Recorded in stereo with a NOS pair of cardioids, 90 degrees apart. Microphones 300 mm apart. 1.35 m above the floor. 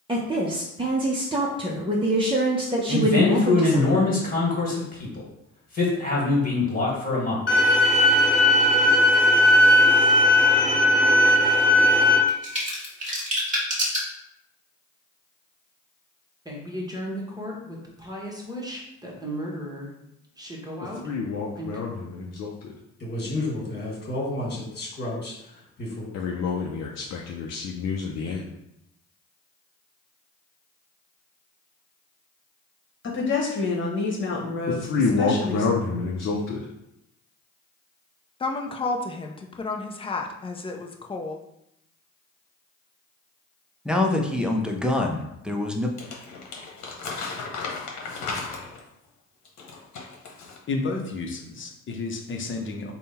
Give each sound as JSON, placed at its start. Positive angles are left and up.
{"t": 0.1, "sound": "a woman speaking", "azimuth_deg": -15, "distance_m": 0.7}
{"t": 2.9, "sound": "a man speaking", "azimuth_deg": 30, "distance_m": 1.9}
{"t": 7.5, "sound": "a violin", "azimuth_deg": 35, "distance_m": 2.0}
{"t": 12.3, "sound": "a crack", "azimuth_deg": -25, "distance_m": 1.7}
{"t": 16.4, "sound": "a woman speaking", "azimuth_deg": -15, "distance_m": 1.1}
{"t": 20.8, "sound": "a man speaking", "azimuth_deg": 55, "distance_m": 0.7}
{"t": 23.0, "sound": "a man speaking", "azimuth_deg": 35, "distance_m": 1.9}
{"t": 26.1, "sound": "a man speaking", "azimuth_deg": 60, "distance_m": 0.6}
{"t": 33.0, "sound": "a woman speaking", "azimuth_deg": 40, "distance_m": 1.4}
{"t": 34.7, "sound": "a man speaking", "azimuth_deg": 50, "distance_m": 0.7}
{"t": 38.4, "sound": "a woman speaking", "azimuth_deg": 20, "distance_m": 0.6}
{"t": 43.9, "sound": "a man speaking", "azimuth_deg": -5, "distance_m": 0.6}
{"t": 46.0, "sound": "crumpling", "azimuth_deg": 70, "distance_m": 1.1}
{"t": 50.7, "sound": "a man speaking", "azimuth_deg": 40, "distance_m": 0.8}